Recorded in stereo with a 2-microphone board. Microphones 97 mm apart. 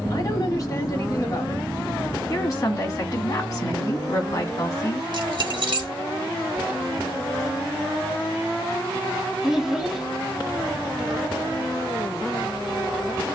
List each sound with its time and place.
0.1 s a woman speaking: 40° left (ahead or behind), 0.8 m
2.3 s a woman speaking: 40° left (ahead or behind), 1.5 m
5.1 s keys jangling: 55° right (ahead or behind), 1.0 m
9.4 s a child speaking: 5° right (ahead or behind), 0.8 m